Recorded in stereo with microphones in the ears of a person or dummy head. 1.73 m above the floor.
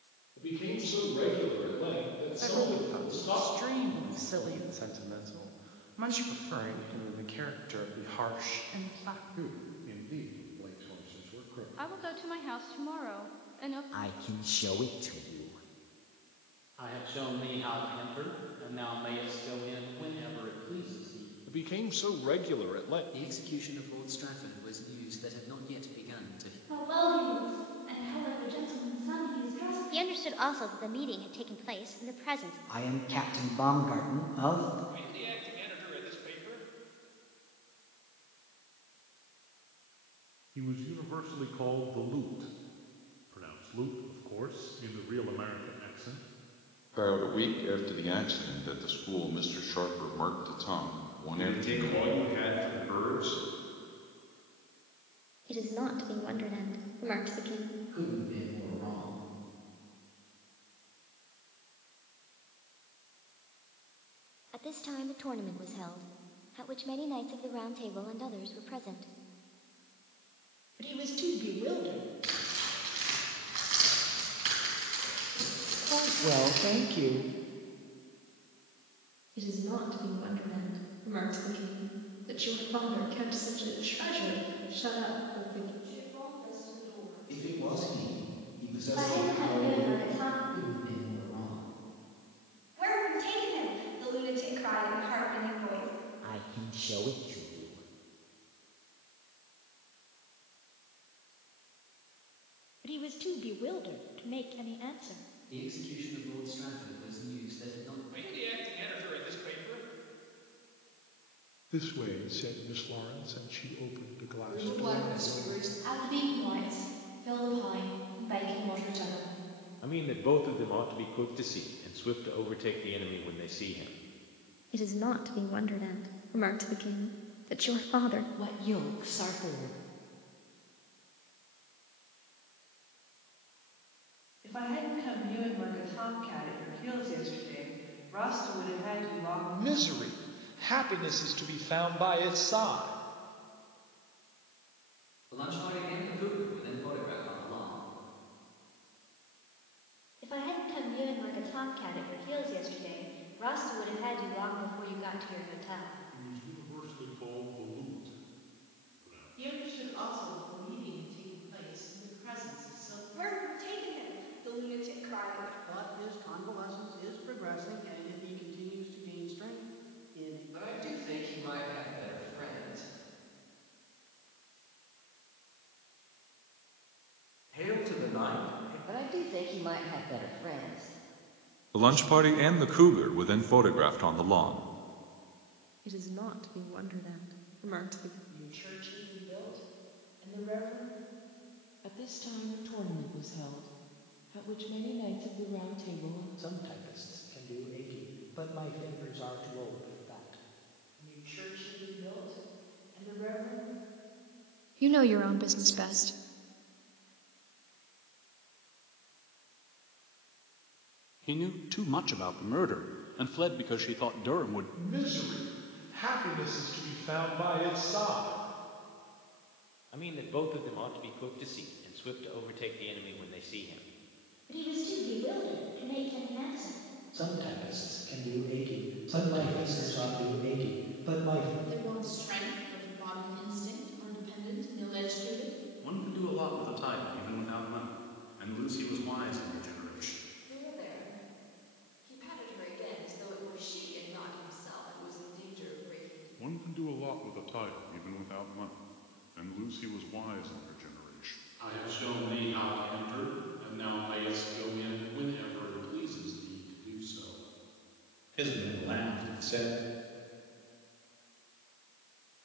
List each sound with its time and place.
0.4 s a man speaking: 80° left, 4 m; by 3.4 s 50° left (ahead or behind), 2.5 m
2.4 s a woman speaking: 60° right (ahead or behind), 1.2 m
9.4 s a man speaking: 55° right (ahead or behind), 1.2 m
11.8 s a woman speaking: centre (ahead or behind), 0.7 m
13.9 s a man speaking: 75° left (ahead or behind), 0.6 m
16.8 s a man speaking: 10° right (ahead or behind), 1.6 m
21.5 s a man speaking: 65° left (ahead or behind), 0.5 m
23.1 s a man speaking: 80° left, 1.4 m
26.7 s a woman speaking: 70° right (ahead or behind), 3 m
29.9 s a woman speaking: centre (ahead or behind), 0.7 m
32.7 s a man speaking: 10° left (ahead or behind), 1.2 m
34.9 s a man speaking: 40° right (ahead or behind), 2 m
40.5 s a man speaking: 70° right (ahead or behind), 0.9 m
47.0 s a man speaking: 20° left (ahead or behind), 1.2 m
51.4 s a man speaking: 65° left (ahead or behind), 3 m
55.5 s a woman speaking: 10° right (ahead or behind), 1.5 m
57.9 s a man speaking: 40° right (ahead or behind), 5.5 m
64.5 s a woman speaking: 5° left (ahead or behind), 0.9 m
70.8 s a woman speaking: 20° right (ahead or behind), 2 m
72.2 s tearing paper: 45° right (ahead or behind), 4 m
75.8 s a woman speaking: 35° right (ahead or behind), 0.9 m
79.4 s a woman speaking: 60° right (ahead or behind), 2.5 m
85.8 s a woman speaking: 70° right (ahead or behind), 5.5 m
87.3 s a man speaking: 85° left, 3.5 m
88.9 s a woman speaking: 15° right (ahead or behind), 6 m
90.5 s a man speaking: 25° left (ahead or behind), 6 m
92.8 s a woman speaking: 45° right (ahead or behind), 5.5 m
96.2 s a man speaking: 35° right (ahead or behind), 0.7 m
102.8 s a woman speaking: 30° left (ahead or behind), 0.6 m
105.5 s a man speaking: 5° right (ahead or behind), 5 m
108.1 s a man speaking: 65° right (ahead or behind), 3 m
111.7 s a man speaking: 65° left (ahead or behind), 1.2 m
114.5 s a woman speaking: 40° right (ahead or behind), 4 m
115.8 s a woman speaking: 55° right (ahead or behind), 3.5 m
119.8 s a man speaking: 65° left (ahead or behind), 0.7 m
124.7 s a woman speaking: 50° left (ahead or behind), 0.6 m
128.4 s a woman speaking: 35° left (ahead or behind), 0.7 m
134.4 s a woman speaking: 5° right (ahead or behind), 4 m
139.5 s a man speaking: 20° right (ahead or behind), 1.0 m
145.3 s a man speaking: 40° left (ahead or behind), 4 m
150.2 s a woman speaking: 25° left (ahead or behind), 2.5 m
156.1 s a man speaking: 50° right (ahead or behind), 5 m
159.4 s a woman speaking: 50° right (ahead or behind), 4 m
163.1 s a woman speaking: 45° right (ahead or behind), 4 m
165.7 s a man speaking: 60° right (ahead or behind), 1.9 m
170.5 s a woman speaking: 75° right (ahead or behind), 5.5 m
177.5 s a man speaking: 85° left, 3 m
178.9 s a woman speaking: 20° right (ahead or behind), 0.9 m
181.7 s a man speaking: 65° right (ahead or behind), 0.5 m
185.8 s a woman speaking: 55° right (ahead or behind), 0.8 m
188.2 s a woman speaking: 40° right (ahead or behind), 4 m
191.8 s a woman speaking: 45° left (ahead or behind), 1.0 m
196.4 s a man speaking: 15° left (ahead or behind), 2.0 m
201.0 s a woman speaking: 45° right (ahead or behind), 6 m
204.8 s a woman speaking: 75° right (ahead or behind), 0.6 m
211.3 s a man speaking: 25° left (ahead or behind), 0.5 m
214.8 s a man speaking: 15° right (ahead or behind), 1.8 m
219.9 s a man speaking: 35° left (ahead or behind), 1.1 m
224.5 s a woman speaking: 20° left (ahead or behind), 3 m
227.1 s a man speaking: 30° right (ahead or behind), 3 m
229.1 s a man speaking: 55° right (ahead or behind), 2.0 m
231.6 s a woman speaking: 50° right (ahead or behind), 4 m
235.8 s a man speaking: 75° left (ahead or behind), 2.5 m
240.5 s a woman speaking: 75° left (ahead or behind), 4 m
246.4 s a man speaking: 35° left (ahead or behind), 0.8 m
251.6 s a man speaking: 70° right (ahead or behind), 4.5 m
258.4 s a man speaking: 55° right (ahead or behind), 3.5 m